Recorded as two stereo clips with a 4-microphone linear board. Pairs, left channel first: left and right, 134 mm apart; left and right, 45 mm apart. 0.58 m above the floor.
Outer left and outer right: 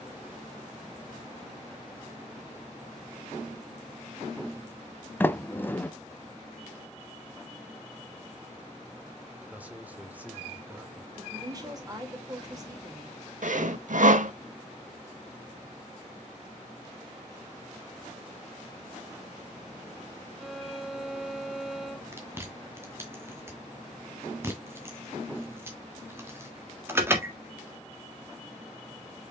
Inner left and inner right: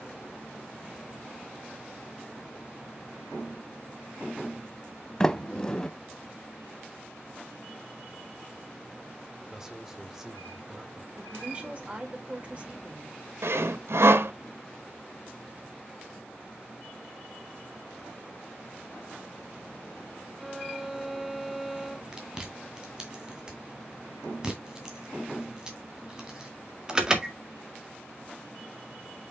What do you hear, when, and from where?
5.2 s a sliding door: 15° left (ahead or behind), 0.5 m
9.5 s a man speaking: 10° right (ahead or behind), 1.5 m
11.2 s a woman speaking: 30° right (ahead or behind), 2.5 m
13.4 s sawing: 70° right (ahead or behind), 0.7 m
20.4 s a violin: centre (ahead or behind), 0.9 m
22.1 s chewing: 20° right (ahead or behind), 2 m
26.9 s an alarm: 20° right (ahead or behind), 1.6 m